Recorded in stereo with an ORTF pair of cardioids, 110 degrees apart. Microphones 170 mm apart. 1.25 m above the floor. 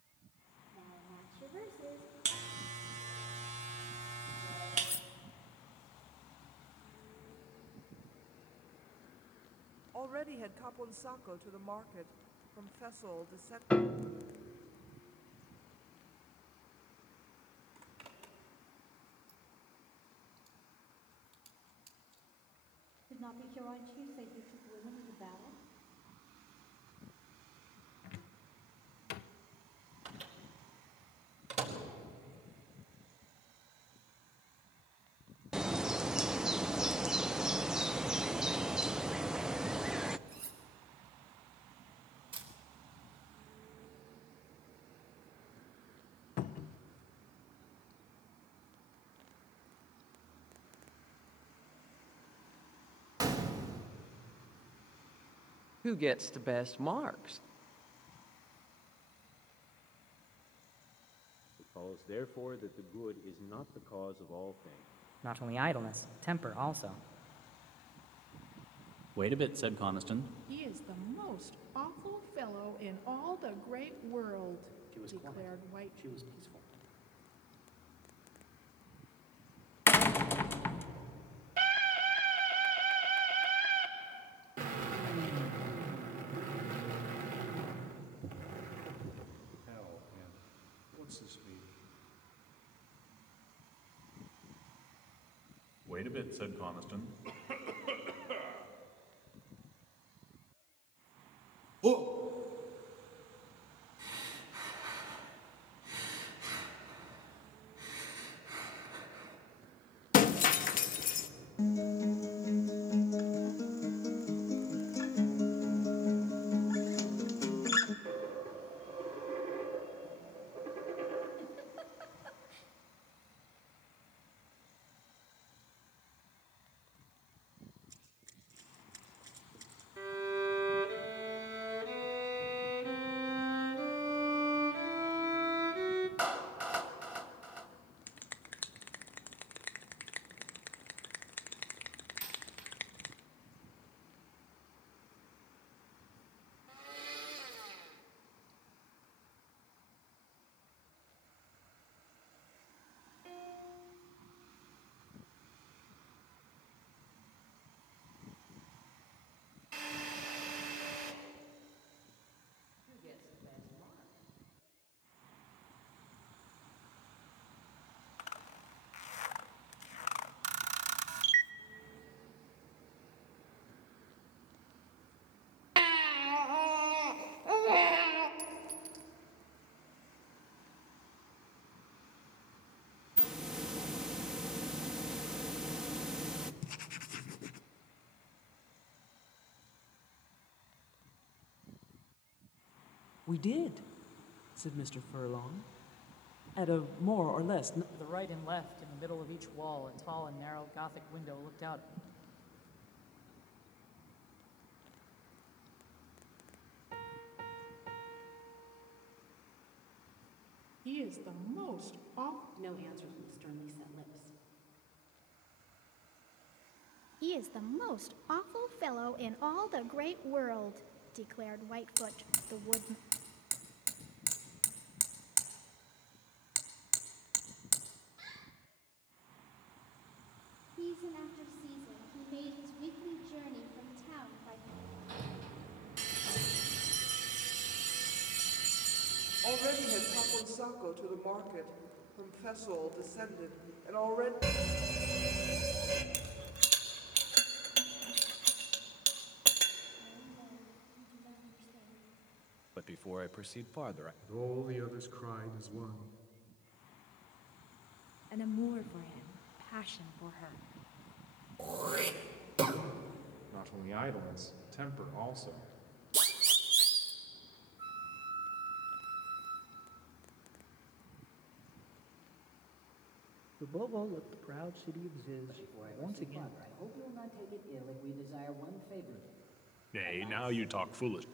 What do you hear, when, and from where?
0.7 s a woman speaking: 55° right, 4 m
2.2 s a buzzer: 45° right, 2 m
4.8 s cutlery clinking: 15° left, 1.4 m
9.9 s a woman speaking: 15° right, 0.8 m
13.7 s a piano: 5° left, 0.9 m
17.8 s a zipper: 35° right, 3.5 m
23.1 s a woman speaking: 15° right, 2.5 m
28.0 s a cupboard door: 70° left, 0.6 m
30.1 s a microwave: 45° right, 4.5 m
35.5 s a bird: 5° right, 0.6 m
40.3 s cutlery clinking: 65° right, 3.5 m
42.3 s a camera shutter: 30° right, 4.5 m
46.4 s a cupboard door: 55° left, 0.6 m
53.2 s a gunshot: 20° right, 1.9 m
55.8 s a woman speaking: 5° right, 0.5 m
61.6 s a man speaking: 20° left, 0.5 m
65.2 s a man speaking: 10° right, 0.8 m
69.2 s a man speaking: 30° right, 0.9 m
70.5 s a woman speaking: 65° right, 1.3 m
74.9 s a man speaking: 30° right, 3 m
79.9 s a door slam: 15° left, 1.0 m
81.6 s a scream: 55° right, 3.5 m
84.6 s a drill: 55° right, 2.5 m
89.7 s a man speaking: 70° right, 2.5 m
95.9 s a man speaking: 10° right, 2.5 m
97.2 s a cough: 55° right, 3.5 m
101.8 s a shout: 40° right, 2.5 m
104.0 s breathing: 25° right, 4 m
110.1 s breaking glass: 55° left, 1.0 m
111.6 s a guitar: 20° left, 1.0 m
118.0 s a dropped coin: 35° right, 5 m
121.4 s a giggle: 15° right, 3 m
127.9 s running footsteps: 20° right, 4.5 m
130.0 s a violin: 20° right, 2.5 m
136.2 s a clap: 10° right, 2.5 m
138.1 s a finger snap: 10° left, 0.6 m
142.2 s a dropped coin: 45° right, 4.5 m
146.7 s a blender: 30° right, 2.5 m
153.2 s a piano: 45° right, 5 m
159.7 s a drill: 55° right, 5.5 m
162.9 s a woman speaking: 65° right, 5 m
168.2 s a zipper: 45° left, 0.5 m
170.4 s a camera shutter: 50° right, 0.7 m
175.8 s a baby crying: 30° right, 1.3 m
178.4 s a clink: 55° right, 4 m
183.2 s a hiss: 5° right, 1.4 m
186.6 s writing: 55° left, 0.5 m
193.3 s a woman speaking: 30° left, 0.7 m
197.9 s a man speaking: 20° left, 1.1 m
201.9 s a thud: 30° right, 5 m
206.9 s a piano: 45° right, 1.0 m
210.8 s a woman speaking: 45° right, 2 m
212.6 s a woman speaking: 50° right, 3.5 m
217.2 s a woman speaking: 65° right, 0.7 m
222.0 s hammering: 15° right, 2.5 m
228.2 s a bird: 20° right, 3 m
230.8 s a woman speaking: 30° right, 3 m
234.7 s hammering: 50° right, 1.8 m
236.0 s a bell: 50° right, 0.8 m
239.4 s a woman speaking: 55° right, 3.5 m
244.4 s a fire alarm: 20° right, 3 m
246.1 s a rattle: 45° right, 2.5 m
250.0 s a woman speaking: 50° right, 5 m
252.8 s a man speaking: straight ahead, 0.7 m
254.2 s a man speaking: 10° right, 3 m
258.3 s a woman speaking: 65° left, 0.9 m
261.6 s throat clearing: 30° right, 2.5 m
263.5 s a man speaking: 65° right, 1.9 m
266.1 s a siren: 55° right, 2.5 m
267.8 s a flute: 30° right, 0.8 m
273.6 s a man speaking: 15° right, 0.9 m
275.5 s a man speaking: 15° right, 2 m
279.9 s a man speaking: straight ahead, 0.8 m